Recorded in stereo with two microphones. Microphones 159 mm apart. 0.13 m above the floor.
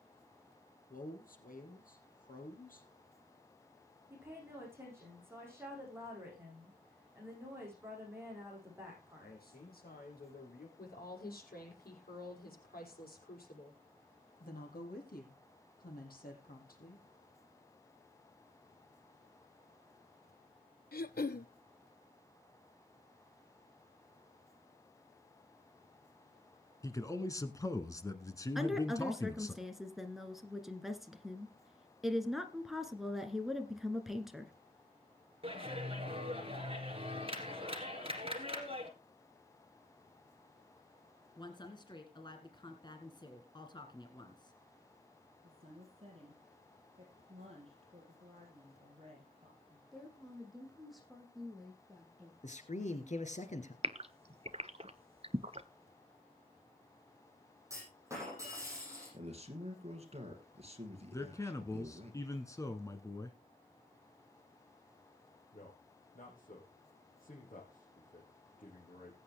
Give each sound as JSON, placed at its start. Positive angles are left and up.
{"t": 0.9, "sound": "a man speaking", "side_deg": 65, "distance_m": 3.5}
{"t": 4.1, "sound": "a woman speaking", "side_deg": -15, "distance_m": 8.0}
{"t": 9.2, "sound": "a man speaking", "side_deg": 75, "distance_m": 5.0}
{"t": 10.8, "sound": "a woman speaking", "side_deg": 70, "distance_m": 5.5}
{"t": 14.4, "sound": "a woman speaking", "side_deg": 70, "distance_m": 4.5}
{"t": 20.9, "sound": "throat clearing", "side_deg": 75, "distance_m": 0.6}
{"t": 26.8, "sound": "a man speaking", "side_deg": 20, "distance_m": 1.1}
{"t": 28.6, "sound": "a woman speaking", "side_deg": 0, "distance_m": 1.6}
{"t": 35.4, "sound": "a clap", "side_deg": -35, "distance_m": 2.0}
{"t": 41.4, "sound": "a woman speaking", "side_deg": 30, "distance_m": 1.8}
{"t": 45.4, "sound": "a woman speaking", "side_deg": -40, "distance_m": 4.0}
{"t": 49.9, "sound": "a woman speaking", "side_deg": 0, "distance_m": 5.0}
{"t": 52.4, "sound": "a man speaking", "side_deg": 50, "distance_m": 2.0}
{"t": 53.8, "sound": "a gasp", "side_deg": -40, "distance_m": 0.6}
{"t": 57.7, "sound": "a clunk", "side_deg": -20, "distance_m": 6.5}
{"t": 59.1, "sound": "a man speaking", "side_deg": -40, "distance_m": 2.5}
{"t": 61.1, "sound": "a man speaking", "side_deg": 20, "distance_m": 1.1}
{"t": 65.5, "sound": "a man speaking", "side_deg": 60, "distance_m": 3.5}